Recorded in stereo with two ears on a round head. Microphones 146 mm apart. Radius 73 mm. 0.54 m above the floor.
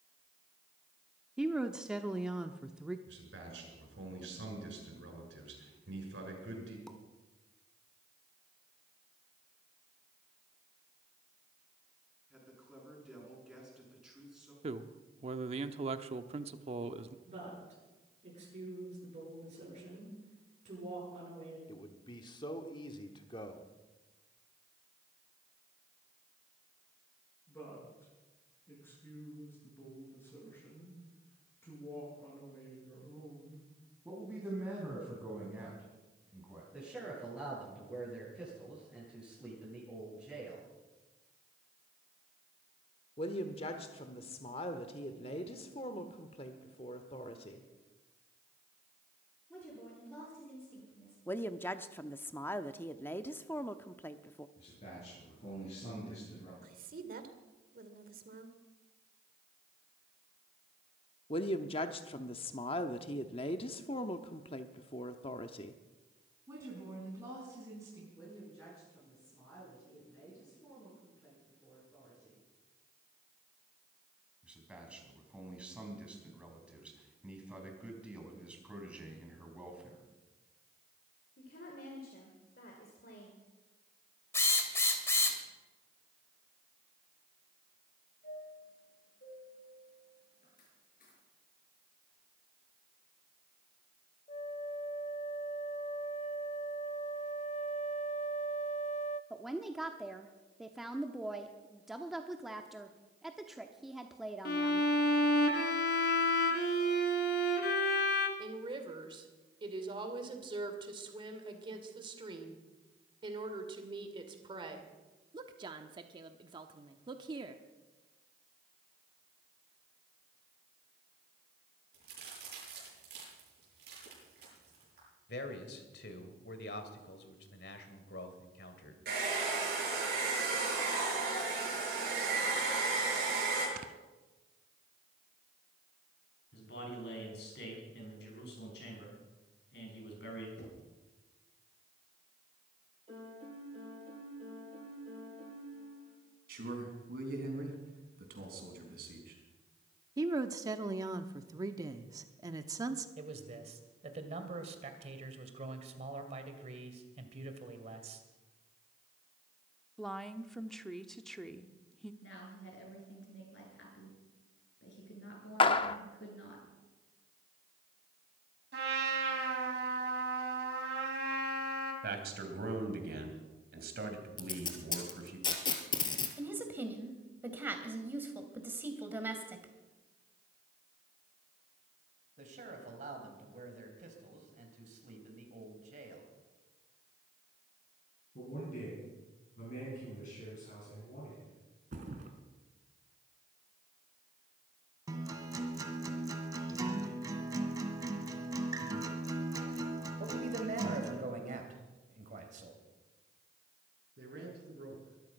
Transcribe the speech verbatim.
He rode steadily on for three. He was a bachelor with only some distant relatives, and he thought a good deal. two. Whether the intellectual principle is It would be so easy to go. What will be the manner of her going out? Inquired. The sheriff allowed them to wear their pistols and to sleep in the old jail. William judged from the smile that he had laid his formal complaint before authority. Winterbourne lost his instinctiveness. William judged from the smile that he had laid his formal complaint before. He was a bachelor with only some distant relatives. I see that, with another smile. William judged from the smile that he had laid his formal complaint before authority. Winterbourne had lost his instinct. William judged from the smile that he had laid his formal complaint before authority. He was a bachelor with only some distant relatives, and he thought a good deal of his protégée and her welfare. You cannot manage him, that is plain. But when they got there, they found the boy, doubled up with laughter, at the trick he had played on them. In rivers, it is always observed to swim against the stream in order to meet its prey. Look, John, said Caleb exultingly. Look here. Various, too, were the obstacles which the national growth encountered. His body lay in state in the Jerusalem chamber, and he was buried. Sure, will you, Henry? The tall soldier besieged. He rode steadily on for three days, and at sunset it was this, that the number of spectators was growing smaller by degrees and beautifully less. Flying from tree to tree, he now he had everything to make life happy, but he could not go on, he could not. Baxter groaned again and started to bleed more profusely. In his opinion, the cat is a useful but deceitful domestic. The sheriff allowed them to wear their pistols and to sleep in the old jail. But one day, a man came to the sheriff's house and wanted him. What would be the manner of going out? Inquired Saul. They ran to the road,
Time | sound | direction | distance
1.4 | a woman speaking | 5° right (ahead or behind) | 0.8 m
3.1 | a man speaking | 80° right | 6.5 m
6.9 | a pop | 5° left (ahead or behind) | 1.4 m
12.3 | a man speaking | centre (ahead or behind) | 6.5 m
14.6 | a man speaking | 40° right (ahead or behind) | 0.9 m
17.2 | a woman speaking | 40° right (ahead or behind) | 9.5 m
21.7 | a man speaking | 30° left (ahead or behind) | 1.5 m
27.5 | a woman speaking | 15° left (ahead or behind) | 9 m
34.0 | a man speaking | 10° right (ahead or behind) | 4 m
36.7 | a man speaking | 5° right (ahead or behind) | 10 m
43.2 | a woman speaking | 35° left (ahead or behind) | 1.3 m
49.5 | a woman speaking | 15° left (ahead or behind) | 10 m
51.3 | a woman speaking | 15° left (ahead or behind) | 0.7 m
54.6 | a man speaking | 45° left (ahead or behind) | 8.5 m
56.6 | a woman speaking | 60° right (ahead or behind) | 1.8 m
61.3 | a woman speaking | 35° left (ahead or behind) | 0.8 m
66.5 | a woman speaking | 20° right (ahead or behind) | 5.5 m
68.2 | a woman speaking | 5° left (ahead or behind) | 8 m
74.4 | a man speaking | 5° right (ahead or behind) | 3.5 m
81.4 | a woman speaking | 60° left (ahead or behind) | 2.5 m
84.3 | a drill | 15° left (ahead or behind) | 1.9 m
88.2 | a chime | 55° left (ahead or behind) | 7 m
94.3 | a flute | 45° left (ahead or behind) | 0.7 m
99.3 | a woman speaking | centre (ahead or behind) | 0.9 m
104.5 | a violin | 65° left (ahead or behind) | 2 m
108.4 | a woman speaking | 30° right (ahead or behind) | 2.5 m
115.3 | a woman speaking | 30° right (ahead or behind) | 0.9 m
121.9 | a crack | 65° right (ahead or behind) | 8.5 m
125.3 | a man speaking | 70° left (ahead or behind) | 2.5 m
129.1 | a hair dryer | 60° right (ahead or behind) | 9 m
133.8 | snoring | 55° right (ahead or behind) | 1.0 m
136.5 | a man speaking | 75° left (ahead or behind) | 6 m
140.6 | knocking | 80° left | 6.5 m
143.1 | a piano | 40° right (ahead or behind) | 9.5 m
146.5 | a man speaking | 65° right (ahead or behind) | 4.5 m
150.2 | a woman speaking | 25° right (ahead or behind) | 0.9 m
153.2 | a man speaking | 40° right (ahead or behind) | 2 m
160.0 | a woman speaking | centre (ahead or behind) | 0.9 m
162.2 | a woman speaking | 80° left | 7 m
165.6 | a clap | 30° left (ahead or behind) | 0.7 m
168.7 | a trumpet | 75° right (ahead or behind) | 4.5 m
172.0 | a man speaking | 65° right (ahead or behind) | 3 m
174.4 | tape being pulled | 30° left (ahead or behind) | 2 m
176.4 | a woman speaking | 15° right (ahead or behind) | 2.5 m
182.4 | a man speaking | 50° right (ahead or behind) | 4 m
188.3 | a man speaking | 50° left (ahead or behind) | 6 m
191.9 | a thud | 45° right (ahead or behind) | 2.5 m
195.1 | a guitar | 20° right (ahead or behind) | 1.6 m
200.2 | a man speaking | 50° right (ahead or behind) | 3 m
204.2 | a man speaking | 65° right (ahead or behind) | 5.5 m